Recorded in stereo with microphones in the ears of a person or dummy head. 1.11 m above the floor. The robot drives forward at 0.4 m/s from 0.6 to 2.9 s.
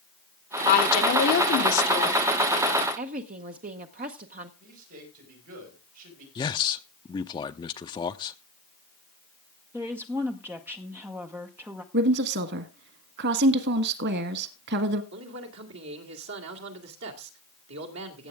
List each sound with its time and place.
0.7 s a woman speaking: 45° left (ahead or behind), 1.5 m; by 2.2 s 65° left (ahead or behind), 1.2 m
3.0 s a woman speaking: 40° right (ahead or behind), 0.8 m
4.6 s a man speaking: 70° right (ahead or behind), 6 m
6.3 s a man speaking: 20° left (ahead or behind), 0.7 m
9.7 s a woman speaking: 5° right (ahead or behind), 0.8 m
11.9 s a woman speaking: 60° right (ahead or behind), 1.3 m
15.1 s a man speaking: 70° right (ahead or behind), 2 m